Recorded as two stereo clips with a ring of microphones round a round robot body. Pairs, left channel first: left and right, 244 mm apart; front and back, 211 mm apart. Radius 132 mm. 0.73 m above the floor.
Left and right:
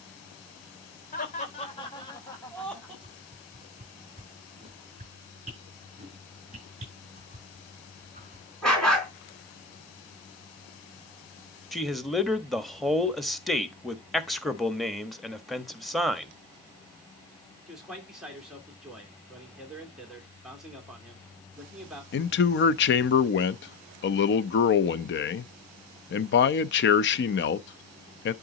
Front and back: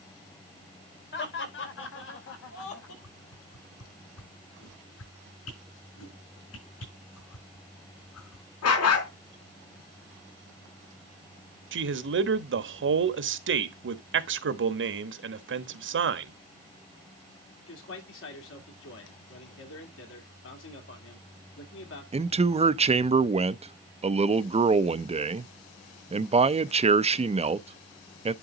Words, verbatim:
She has littered the whole estate with execrable names and offensive signs. She was quite beside herself with joy, running hither and thither, bouncing up on him, looking about. Into her chamber went a little girl one day, and by a chair she knelt,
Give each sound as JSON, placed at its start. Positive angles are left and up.
{"t": 1.1, "sound": "laughter", "azimuth_deg": 35, "distance_m": 3.0}
{"t": 3.0, "sound": "a whoosh", "azimuth_deg": -25, "distance_m": 6.0}
{"t": 8.6, "sound": "a dog barking", "azimuth_deg": 0, "distance_m": 4.0}
{"t": 11.7, "sound": "a man speaking", "azimuth_deg": 180, "distance_m": 1.1}
{"t": 17.7, "sound": "a man speaking", "azimuth_deg": 0, "distance_m": 3.0}
{"t": 22.1, "sound": "a man speaking", "azimuth_deg": 125, "distance_m": 0.7}